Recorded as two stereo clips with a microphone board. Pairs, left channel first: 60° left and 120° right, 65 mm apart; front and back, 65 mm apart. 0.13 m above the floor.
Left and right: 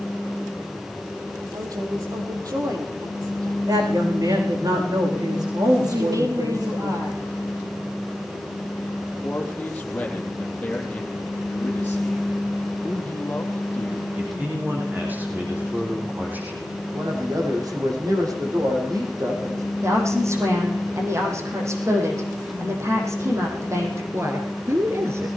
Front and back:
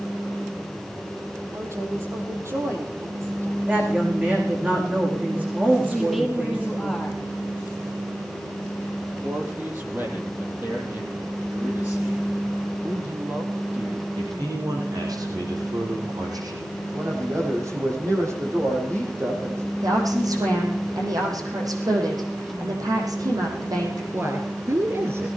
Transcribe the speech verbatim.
Otto was overjoyed. That young man did not know that his bones were remain where you are. Orpheus read it that there in Eurydice. Who do you love? If anyone asks me the further question. One of the others who was nearest the door leaped up and... The oxen swam, and the ox carts floated, and the packs came up the bank toward. Who is it?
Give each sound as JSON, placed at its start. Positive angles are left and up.
{"t": 1.5, "sound": "a woman speaking", "azimuth_deg": -135, "distance_m": 4.0}
{"t": 3.7, "sound": "a woman speaking", "azimuth_deg": -115, "distance_m": 7.5}
{"t": 5.9, "sound": "a woman speaking", "azimuth_deg": -95, "distance_m": 4.0}
{"t": 9.2, "sound": "a man speaking", "azimuth_deg": 125, "distance_m": 4.0}
{"t": 14.2, "sound": "a man speaking", "azimuth_deg": 180, "distance_m": 5.0}
{"t": 16.9, "sound": "a man speaking", "azimuth_deg": -140, "distance_m": 6.0}
{"t": 19.8, "sound": "a woman speaking", "azimuth_deg": -160, "distance_m": 5.5}
{"t": 24.1, "sound": "a woman speaking", "azimuth_deg": -145, "distance_m": 1.6}